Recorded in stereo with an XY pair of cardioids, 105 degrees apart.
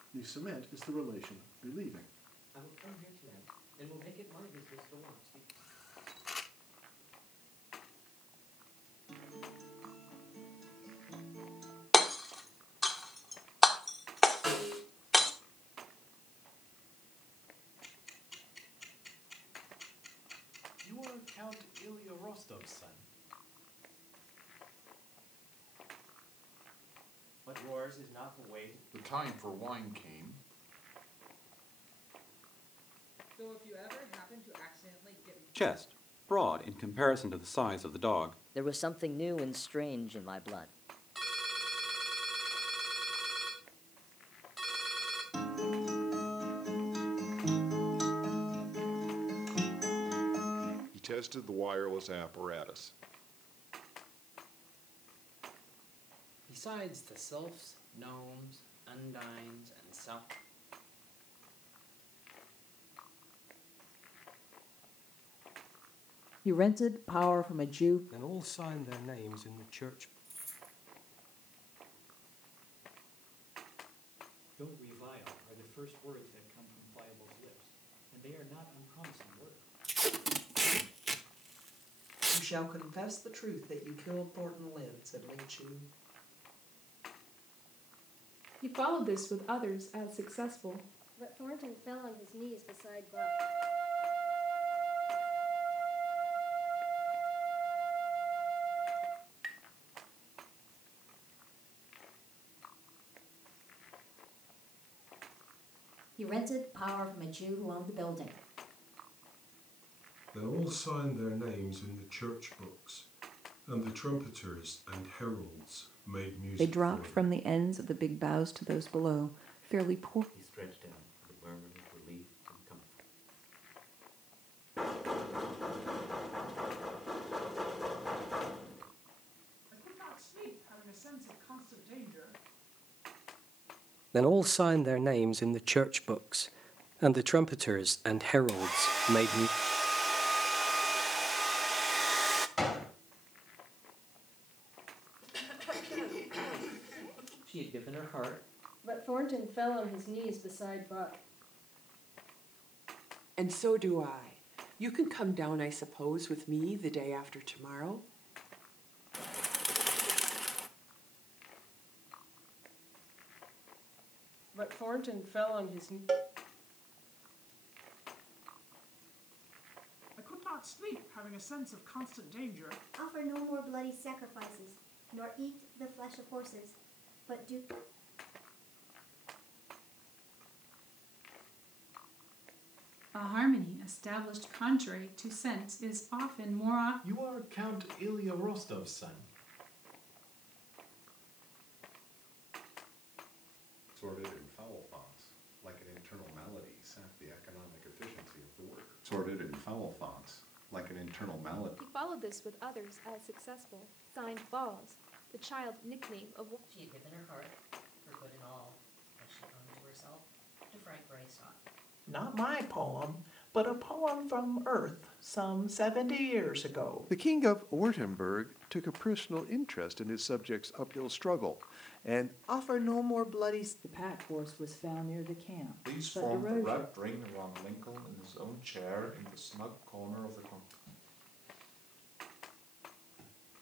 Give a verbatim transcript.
The cement is the relation you're leaving. I will come here tonight, and we'll make it my business to watch the... You are Count Ilya Rostov's son. But yours is not the way. The time for wine came. So if you ever happen to accidentally get... Chest, broad in comparison to the size of the dog. There was something new and strange in my blood. He tested the wireless apparatus. Besides the sylphs, gnomes, undines, and self. He rented power from a Jew. And all signed their names in the church. Don't revile are the first words that come from Pliable's lips, and they are not unpromising words. You shall confess the truth that you killed Thornton Lynn, said Ling Chu. He followed this with others as successful. But Thornton fell on his knees beside Buck. He rented power from a Jew who owned the building. They all signed their names in the church books, and the trumpeters and heralds made music. They dropped from the ends of the big boughs to those below, fairly poor. He stretched out with a murmur of relief and comfort. I could not sleep, having a sense of constant danger. Then all signed their names in the church books, and the trumpeters and heralds made music. She had given her heart. But Thornton fell on his knees beside Buck. And so do I. You can come down, I suppose, with me the day after tomorrow. But Thornton fell on his knees. I could not sleep, having a sense of constant danger. Offer no more bloody sacrifices, nor eat the flesh of horses. But do... A harmony established contrary to sense is often more often... You are Count Ilya Rostov's son. Sorted in foul fonts, like an internal malady, sapped the economic efficiency of the work. Sorted in foul fonts, like an internal malady. He followed this with others as successful. Signed Balls, the child nickname of... She had given her heart, for good and all, as she owned to herself, to Frank Greystock. Not my poem, but a poem from Earth some seventy years ago. The King of Württemberg took a personal interest in his subject's uphill struggle, and offer no more bloody... The pack horse was found near the camp. These formed a wrapped ring around Lincoln in his own chair in the snug corner of the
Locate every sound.
0.1 s a man speaking: 45° right, 3 m
2.5 s a man speaking: 30° right, 7.5 m
5.5 s a camera shutter: 25° left, 0.9 m
9.1 s a guitar: 40° right, 4.5 m
11.9 s hammering: 5° left, 1.6 m
14.4 s a snare drum: 20° right, 7 m
17.8 s ticking: 5° left, 3.5 m
20.8 s a man speaking: 15° right, 3 m
27.5 s a man speaking: 50° right, 3.5 m
28.9 s a man speaking: 50° right, 2.5 m
33.4 s a woman speaking: straight ahead, 7.5 m
35.5 s a man speaking: 15° left, 0.9 m
38.5 s a man speaking: 10° left, 0.6 m
41.1 s a ringtone: 15° right, 8 m
45.3 s a guitar: 20° right, 3.5 m
50.9 s a man speaking: 55° right, 0.8 m
56.5 s a man speaking: 60° right, 1.9 m
60.3 s tapping: 65° right, 5 m
66.5 s a woman speaking: 35° left, 0.6 m
68.1 s a man speaking: 50° left, 1.0 m
70.2 s keys jangling: 25° right, 3 m
74.6 s a man speaking: 50° right, 4.5 m
79.8 s tape being pulled: 25° right, 1.1 m
82.3 s a woman speaking: 40° right, 5.5 m
88.6 s a woman speaking: 30° right, 1.8 m
91.2 s a woman speaking: straight ahead, 1.4 m
93.2 s a flute: 55° right, 0.5 m
99.4 s tapping: 20° right, 1.6 m
106.2 s a woman speaking: 40° right, 3.5 m
110.3 s a man speaking: 5° right, 6.5 m
116.6 s a woman speaking: 50° right, 0.5 m
120.3 s a man speaking: 15° right, 5 m
124.8 s knocking: straight ahead, 2 m
129.7 s a woman speaking: 50° right, 3 m
134.1 s a man speaking: 30° right, 0.5 m
138.5 s a hair dryer: 25° right, 0.9 m
142.6 s a gunshot: 5° left, 2.5 m
145.2 s throat clearing: straight ahead, 2.5 m
147.5 s a man speaking: 35° right, 2.5 m
148.8 s a woman speaking: 10° right, 1.9 m
153.4 s a woman speaking: 45° right, 1.4 m
159.1 s a bird: 5° right, 0.9 m
164.5 s a woman speaking: 10° right, 1.9 m
166.1 s a cowbell: 35° right, 3 m
170.2 s a woman speaking: 5° left, 3.5 m
173.0 s a woman speaking: 55° right, 4 m
177.7 s a thud: 5° left, 4.5 m
183.1 s a woman speaking: 50° right, 3.5 m
187.0 s a man speaking: 60° right, 4.5 m
194.0 s a man speaking: 30° right, 7 m
199.1 s a man speaking: 55° right, 3 m
201.8 s a woman speaking: 30° right, 1.3 m
206.7 s a man speaking: 10° right, 7.5 m
212.1 s a woman speaking: 5° right, 2.5 m
217.1 s a man speaking: 10° left, 0.6 m
222.5 s a woman speaking: 40° left, 1.0 m
223.8 s a woman speaking: straight ahead, 1.1 m
225.8 s a man speaking: 60° right, 2.5 m
230.7 s a splash: 35° right, 5 m